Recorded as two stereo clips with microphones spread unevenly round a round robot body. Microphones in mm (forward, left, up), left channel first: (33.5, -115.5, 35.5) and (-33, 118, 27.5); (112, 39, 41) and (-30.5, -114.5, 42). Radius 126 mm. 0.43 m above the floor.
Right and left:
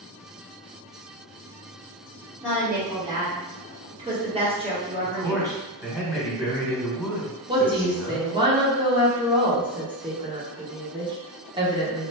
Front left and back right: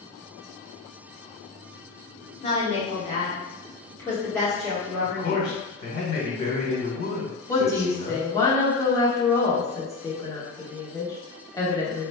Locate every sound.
2.4 s a woman speaking: 35° left, 1.6 m; by 5.5 s 155° left, 1.7 m
5.0 s a man speaking: 20° left, 1.6 m
7.5 s a woman speaking: 95° left, 1.0 m